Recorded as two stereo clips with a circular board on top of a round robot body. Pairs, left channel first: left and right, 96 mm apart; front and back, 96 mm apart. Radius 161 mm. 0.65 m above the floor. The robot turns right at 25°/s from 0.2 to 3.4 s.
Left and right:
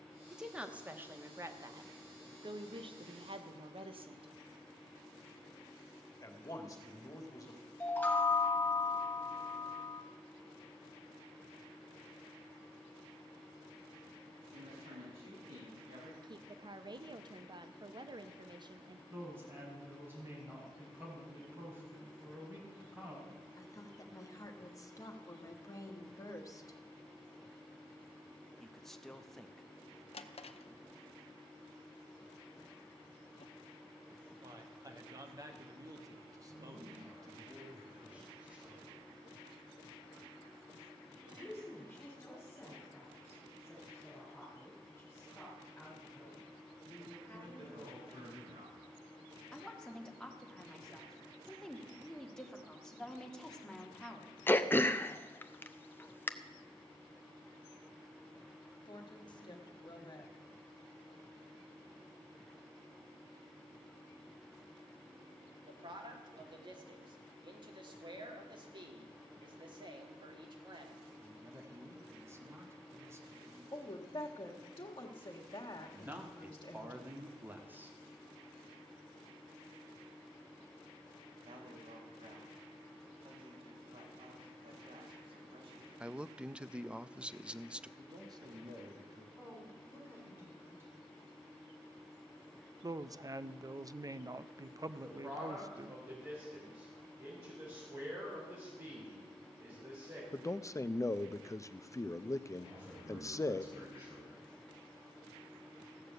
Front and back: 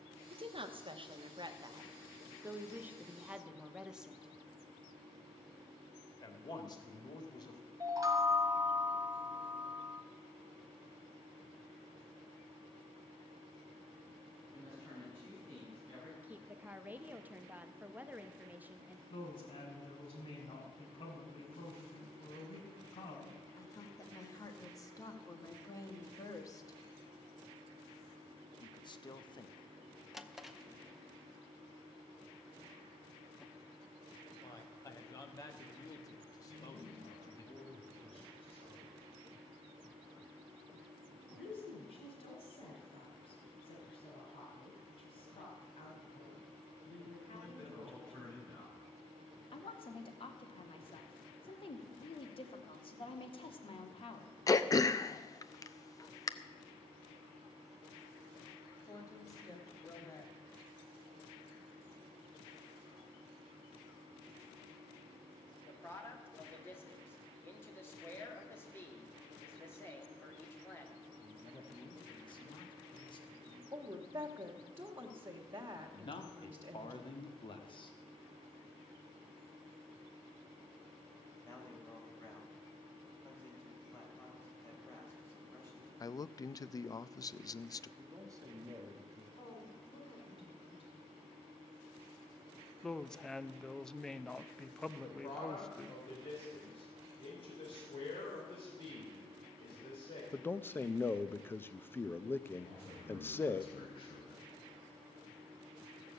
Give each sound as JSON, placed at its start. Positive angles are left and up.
{"t": 0.3, "sound": "a woman speaking", "azimuth_deg": -175, "distance_m": 1.3}
{"t": 6.2, "sound": "a man speaking", "azimuth_deg": 40, "distance_m": 2.5}
{"t": 7.8, "sound": "a chime", "azimuth_deg": 150, "distance_m": 1.3}
{"t": 14.5, "sound": "a woman speaking", "azimuth_deg": -70, "distance_m": 6.5}
{"t": 16.2, "sound": "a woman speaking", "azimuth_deg": -110, "distance_m": 0.8}
{"t": 19.1, "sound": "a woman speaking", "azimuth_deg": -25, "distance_m": 5.0}
{"t": 23.6, "sound": "a woman speaking", "azimuth_deg": 45, "distance_m": 1.7}
{"t": 28.6, "sound": "a man speaking", "azimuth_deg": 5, "distance_m": 0.9}
{"t": 30.1, "sound": "a drawer", "azimuth_deg": 95, "distance_m": 0.8}
{"t": 34.4, "sound": "a man speaking", "azimuth_deg": -45, "distance_m": 1.9}
{"t": 36.5, "sound": "a man speaking", "azimuth_deg": -10, "distance_m": 5.0}
{"t": 41.3, "sound": "a woman speaking", "azimuth_deg": 25, "distance_m": 4.5}
{"t": 47.3, "sound": "a man speaking", "azimuth_deg": -70, "distance_m": 8.0}
{"t": 49.5, "sound": "a woman speaking", "azimuth_deg": 5, "distance_m": 1.9}
{"t": 54.5, "sound": "throat clearing", "azimuth_deg": 30, "distance_m": 0.8}
{"t": 58.9, "sound": "a woman speaking", "azimuth_deg": 50, "distance_m": 2.0}
{"t": 65.6, "sound": "a man speaking", "azimuth_deg": -65, "distance_m": 2.5}
{"t": 71.2, "sound": "a man speaking", "azimuth_deg": -30, "distance_m": 2.0}
{"t": 73.7, "sound": "a woman speaking", "azimuth_deg": 125, "distance_m": 1.6}
{"t": 75.9, "sound": "a man speaking", "azimuth_deg": -20, "distance_m": 1.9}
{"t": 81.4, "sound": "a man speaking", "azimuth_deg": -65, "distance_m": 4.0}
{"t": 86.0, "sound": "a man speaking", "azimuth_deg": -15, "distance_m": 0.6}
{"t": 88.0, "sound": "a man speaking", "azimuth_deg": -130, "distance_m": 2.0}
{"t": 89.4, "sound": "a woman speaking", "azimuth_deg": -25, "distance_m": 5.5}
{"t": 92.8, "sound": "a woman speaking", "azimuth_deg": -80, "distance_m": 0.6}
{"t": 95.0, "sound": "a man speaking", "azimuth_deg": -25, "distance_m": 4.5}
{"t": 100.3, "sound": "a man speaking", "azimuth_deg": 55, "distance_m": 0.7}
{"t": 102.6, "sound": "a man speaking", "azimuth_deg": -35, "distance_m": 4.5}